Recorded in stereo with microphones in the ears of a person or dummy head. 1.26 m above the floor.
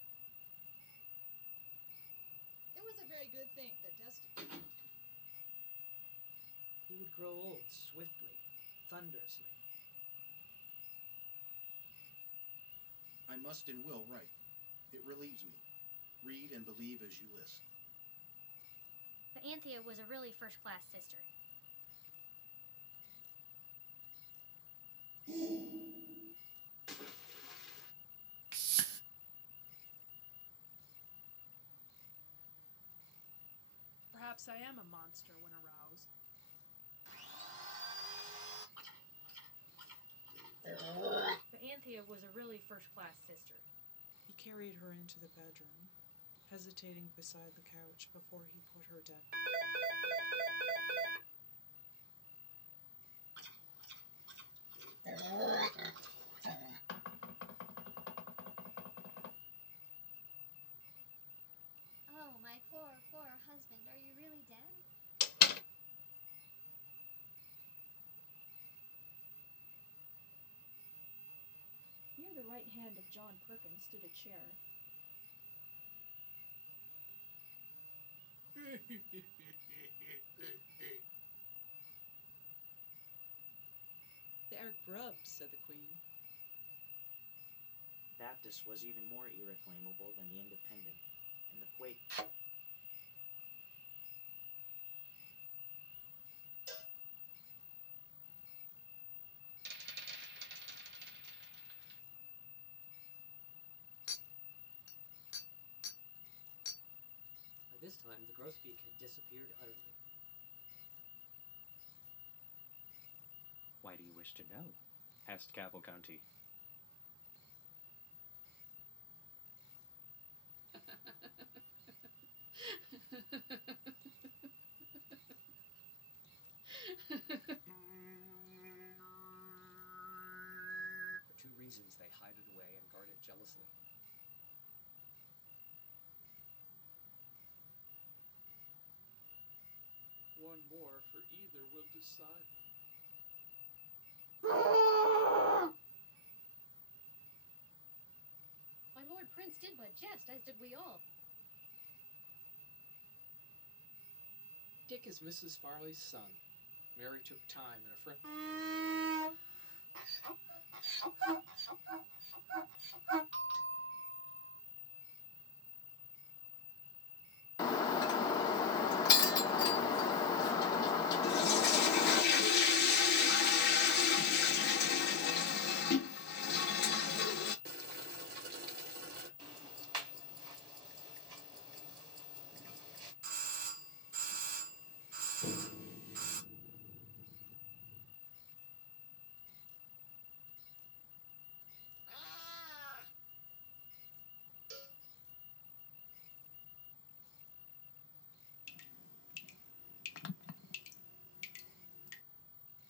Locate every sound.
2.8 s a woman speaking: 20° right (ahead or behind), 0.6 m; by 4.3 s 45° right (ahead or behind), 1.4 m
4.4 s a thud: 45° right (ahead or behind), 1.5 m
6.9 s a man speaking: 50° right (ahead or behind), 1.1 m
13.3 s a man speaking: 55° right (ahead or behind), 1.1 m
19.4 s a woman speaking: 80° right, 0.6 m
25.3 s a shout: 35° right (ahead or behind), 0.5 m
26.9 s a splash: centre (ahead or behind), 1.0 m
28.5 s a whoosh: 65° right (ahead or behind), 0.7 m
34.1 s a woman speaking: 75° left (ahead or behind), 0.8 m
37.0 s a blender: 45° right (ahead or behind), 0.9 m
38.8 s chewing: 20° right (ahead or behind), 1.5 m
41.5 s a woman speaking: 50° right (ahead or behind), 0.8 m
44.3 s a woman speaking: 65° left (ahead or behind), 0.8 m
49.3 s a phone ringing: 55° right (ahead or behind), 1.1 m
53.4 s chewing: 70° right (ahead or behind), 1.2 m
56.9 s knocking: 70° left (ahead or behind), 1.2 m
62.1 s a woman speaking: 10° right (ahead or behind), 1.5 m
65.2 s a door slam: 60° left (ahead or behind), 0.8 m
72.2 s a woman speaking: 40° right (ahead or behind), 1.3 m
78.5 s laughter: 40° right (ahead or behind), 0.7 m
84.5 s a woman speaking: 35° left (ahead or behind), 0.6 m
88.1 s a man speaking: 20° left (ahead or behind), 0.8 m
92.1 s a thud: 60° right (ahead or behind), 1.9 m
96.7 s a cowbell: 30° right (ahead or behind), 1.8 m
99.7 s a rattle: 70° right (ahead or behind), 1.4 m
104.1 s a clink: 70° left (ahead or behind), 0.9 m
107.7 s a man speaking: 75° right (ahead or behind), 1.7 m
113.8 s a man speaking: 10° left (ahead or behind), 0.5 m
120.7 s laughter: 30° right (ahead or behind), 1.6 m
127.7 s singing: 5° left (ahead or behind), 0.8 m
131.3 s a man speaking: 65° left (ahead or behind), 1.0 m
140.4 s a woman speaking: 25° right (ahead or behind), 0.7 m
144.4 s a scream: 85° right, 1.0 m
148.9 s a woman speaking: 5° right (ahead or behind), 1.3 m
154.9 s a man speaking: 50° right (ahead or behind), 1.5 m
158.2 s a shout: 70° right (ahead or behind), 0.8 m
163.3 s a bell: 40° right (ahead or behind), 1.8 m
167.6 s breaking glass: 20° left (ahead or behind), 0.7 m
171.2 s a toilet flushing: 55° left (ahead or behind), 0.8 m
177.7 s boiling: 60° right (ahead or behind), 1.8 m
179.4 s ticking: 25° right (ahead or behind), 1.8 m
183.2 s a doorbell: 45° right (ahead or behind), 0.6 m
185.4 s an explosion: 40° left (ahead or behind), 0.7 m
192.1 s a cat meowing: centre (ahead or behind), 1.3 m
194.7 s a cowbell: 80° right, 0.5 m
198.7 s dripping: 65° left (ahead or behind), 0.6 m